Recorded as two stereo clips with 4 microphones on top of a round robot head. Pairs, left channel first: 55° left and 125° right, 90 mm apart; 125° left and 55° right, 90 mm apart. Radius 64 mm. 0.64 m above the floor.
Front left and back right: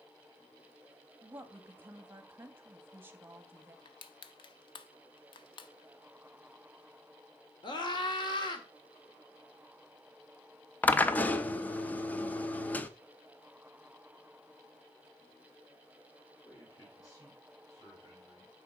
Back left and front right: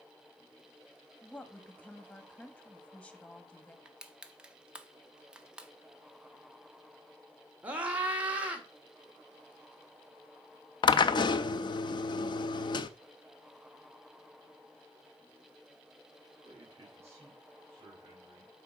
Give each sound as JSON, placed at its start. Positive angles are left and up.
{"t": 1.2, "sound": "a woman speaking", "azimuth_deg": -170, "distance_m": 1.2}
{"t": 3.9, "sound": "crushing", "azimuth_deg": 25, "distance_m": 0.7}
{"t": 7.6, "sound": "a scream", "azimuth_deg": 20, "distance_m": 2.0}
{"t": 10.8, "sound": "a drill", "azimuth_deg": 120, "distance_m": 0.6}
{"t": 16.4, "sound": "a man speaking", "azimuth_deg": 5, "distance_m": 3.5}